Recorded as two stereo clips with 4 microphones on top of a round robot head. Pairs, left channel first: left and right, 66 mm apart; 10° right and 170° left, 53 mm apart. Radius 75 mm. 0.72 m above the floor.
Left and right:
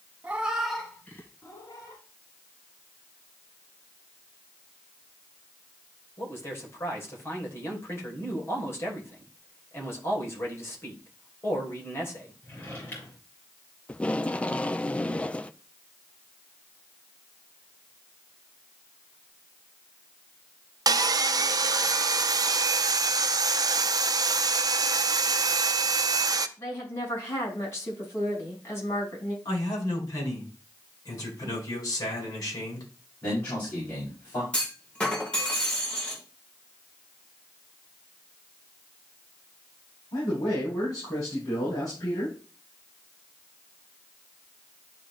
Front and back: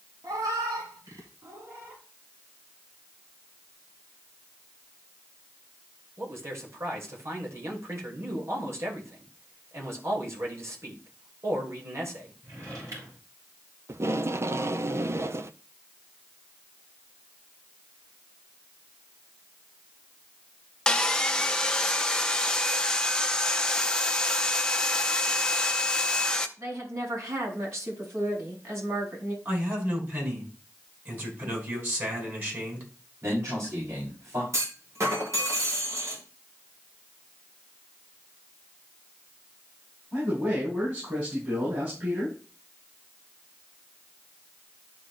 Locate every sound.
0.2 s a cat meowing: 155° right, 1.3 m; by 2.0 s 125° left, 2.0 m
6.2 s a man speaking: 140° left, 3 m
12.4 s a drawer: 150° left, 4.5 m
13.9 s tape being pulled: 160° left, 0.6 m
20.9 s sawing: 85° right, 0.6 m
26.6 s a woman speaking: 140° left, 5 m
29.4 s a man speaking: 125° left, 5 m
33.2 s a man speaking: 140° left, 5.5 m
34.5 s a clunk: 165° left, 2.5 m
40.1 s a man speaking: 120° left, 6.5 m